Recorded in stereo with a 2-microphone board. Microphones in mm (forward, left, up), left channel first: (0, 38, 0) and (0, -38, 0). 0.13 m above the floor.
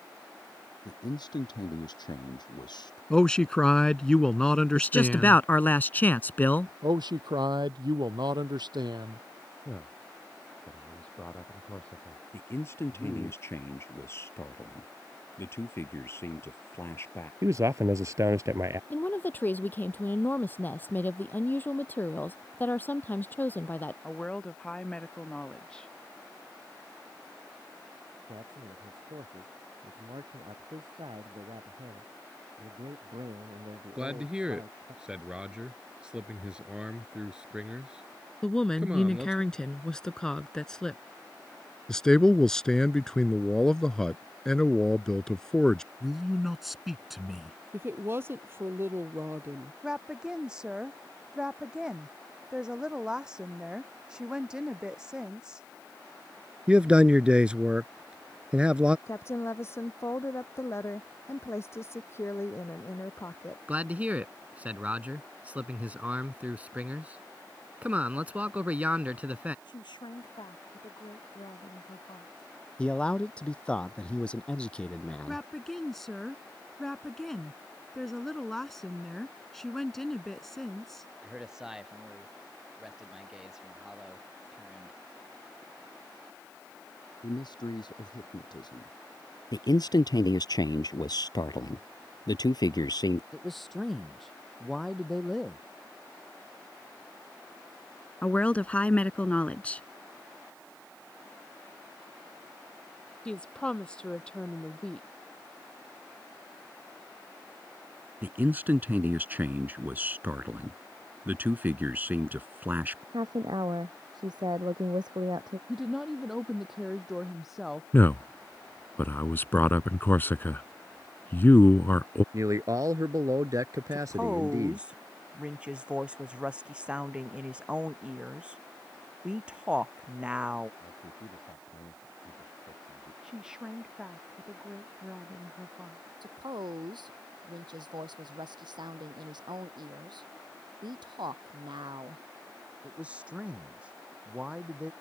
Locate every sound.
0.8 s a man speaking: 70° left (ahead or behind)
3.1 s a man speaking: 10° left (ahead or behind)
4.8 s a man speaking: 25° left (ahead or behind)
6.8 s a man speaking: 70° right (ahead or behind)
9.7 s a man speaking: 15° left (ahead or behind)
12.3 s a man speaking: 35° left (ahead or behind)
17.4 s a man speaking: 40° right (ahead or behind)
18.9 s a woman speaking: 25° left (ahead or behind)
24.0 s a woman speaking: 10° left (ahead or behind)
28.3 s a man speaking: 85° right
34.0 s a man speaking: 15° right (ahead or behind)
38.4 s a woman speaking: 10° left (ahead or behind)
41.9 s a man speaking: 10° left (ahead or behind)
46.0 s a man speaking: centre (ahead or behind)
47.7 s a woman speaking: 30° right (ahead or behind)
49.8 s a woman speaking: 10° right (ahead or behind)
56.7 s a man speaking: 15° right (ahead or behind)
59.1 s a woman speaking: 35° left (ahead or behind)
63.7 s a man speaking: 20° right (ahead or behind)
69.7 s a woman speaking: 80° left
72.8 s a man speaking: 15° left (ahead or behind)
75.3 s a woman speaking: 5° left (ahead or behind)
81.2 s a man speaking: 5° right (ahead or behind)
87.2 s a man speaking: 70° left (ahead or behind)
89.5 s a man speaking: 60° left (ahead or behind)
93.3 s a man speaking: centre (ahead or behind)
98.2 s a woman speaking: 20° left (ahead or behind)
103.2 s a woman speaking: 15° left (ahead or behind)
108.2 s a man speaking: 25° right (ahead or behind)
113.1 s a woman speaking: 70° right (ahead or behind)
115.7 s a woman speaking: 5° right (ahead or behind)
117.9 s a man speaking: 30° left (ahead or behind)
122.3 s a man speaking: 50° right (ahead or behind)
123.9 s a woman speaking: 15° right (ahead or behind)
130.8 s a man speaking: 80° left
133.2 s a woman speaking: 10° right (ahead or behind)
136.2 s a woman speaking: 75° right (ahead or behind)
142.8 s a man speaking: 15° right (ahead or behind)